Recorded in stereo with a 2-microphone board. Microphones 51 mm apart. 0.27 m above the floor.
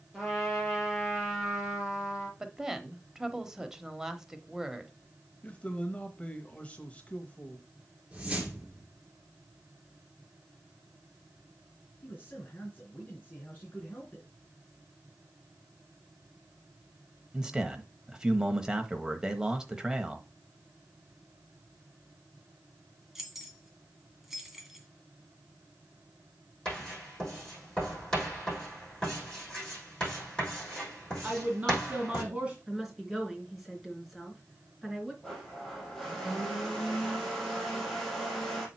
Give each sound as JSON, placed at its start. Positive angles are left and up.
{"t": 0.1, "sound": "a trumpet", "side_deg": 5, "distance_m": 4.5}
{"t": 2.4, "sound": "a woman speaking", "side_deg": -10, "distance_m": 0.9}
{"t": 5.4, "sound": "a man speaking", "side_deg": 25, "distance_m": 1.1}
{"t": 8.1, "sound": "a whoosh", "side_deg": -20, "distance_m": 3.5}
{"t": 12.0, "sound": "a man speaking", "side_deg": 40, "distance_m": 4.0}
{"t": 17.3, "sound": "a man speaking", "side_deg": -10, "distance_m": 1.1}
{"t": 23.1, "sound": "keys jangling", "side_deg": -5, "distance_m": 1.7}
{"t": 26.6, "sound": "writing", "side_deg": 15, "distance_m": 6.5}
{"t": 31.2, "sound": "a woman speaking", "side_deg": -20, "distance_m": 2.0}
{"t": 32.7, "sound": "a woman speaking", "side_deg": -5, "distance_m": 4.0}
{"t": 35.2, "sound": "a blender", "side_deg": 5, "distance_m": 3.0}